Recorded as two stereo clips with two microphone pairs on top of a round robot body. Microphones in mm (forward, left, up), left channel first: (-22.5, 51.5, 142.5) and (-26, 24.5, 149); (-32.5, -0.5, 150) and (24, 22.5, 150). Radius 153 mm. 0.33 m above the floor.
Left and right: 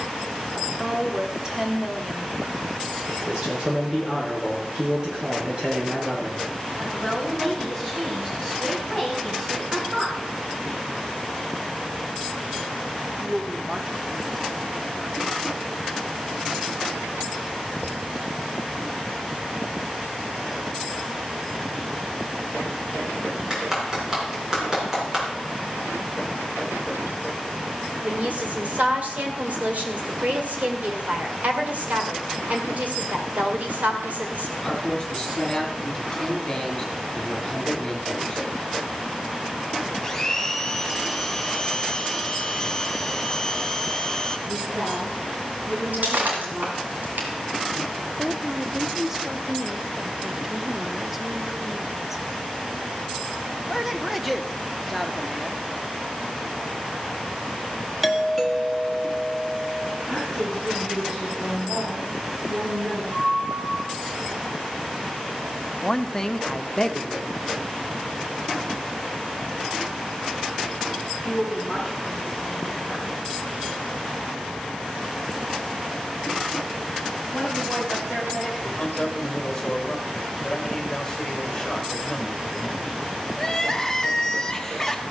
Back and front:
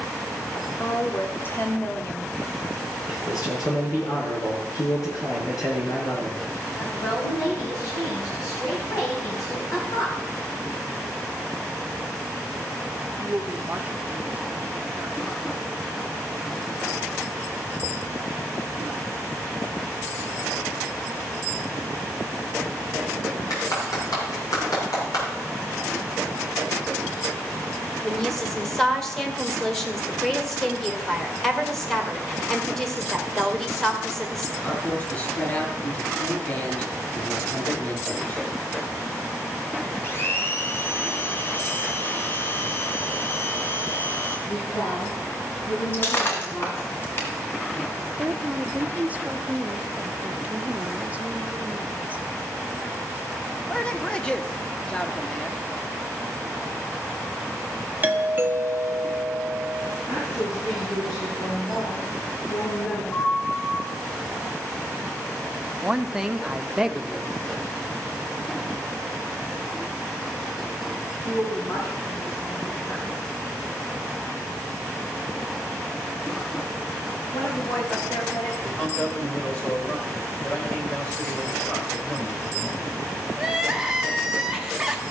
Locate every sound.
0.6 s a woman speaking: 165° right, 1.7 m
3.1 s a man speaking: 150° right, 6 m
6.8 s a woman speaking: 175° right, 4.5 m
13.2 s a woman speaking: straight ahead, 1.2 m
17.8 s knocking: 25° left, 1.6 m
23.5 s a clap: 160° right, 5 m
28.0 s a woman speaking: 75° right, 2 m
34.6 s a man speaking: 140° left, 4.5 m
40.0 s a blender: 155° left, 1.5 m
44.5 s a woman speaking: 135° right, 6.5 m
45.9 s breaking glass: 105° right, 1.9 m
48.2 s a woman speaking: straight ahead, 0.9 m
53.7 s a man speaking: 155° left, 0.9 m
58.0 s a doorbell: 20° left, 1.6 m
60.1 s a woman speaking: 130° right, 5 m
63.1 s a flute: 110° right, 3.5 m
65.8 s a man speaking: 95° left, 1.0 m
71.2 s a woman speaking: 175° left, 4 m
77.3 s a woman speaking: 175° right, 3 m
78.6 s a man speaking: 145° left, 3.5 m
83.4 s crying: 100° left, 1.5 m